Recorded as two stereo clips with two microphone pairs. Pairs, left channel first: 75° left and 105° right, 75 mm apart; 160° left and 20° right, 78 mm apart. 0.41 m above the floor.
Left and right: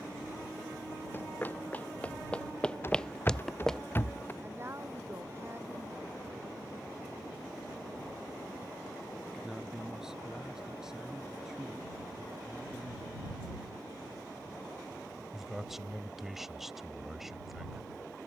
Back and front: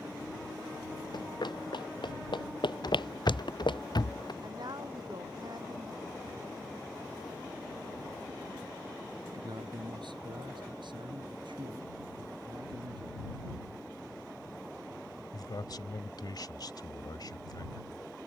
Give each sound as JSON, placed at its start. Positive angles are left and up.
{"t": 1.1, "sound": "running footsteps", "azimuth_deg": 140}
{"t": 2.8, "sound": "running footsteps", "azimuth_deg": 135}
{"t": 4.4, "sound": "a woman speaking", "azimuth_deg": -50}
{"t": 9.3, "sound": "a man speaking", "azimuth_deg": -20}
{"t": 15.3, "sound": "a man speaking", "azimuth_deg": 170}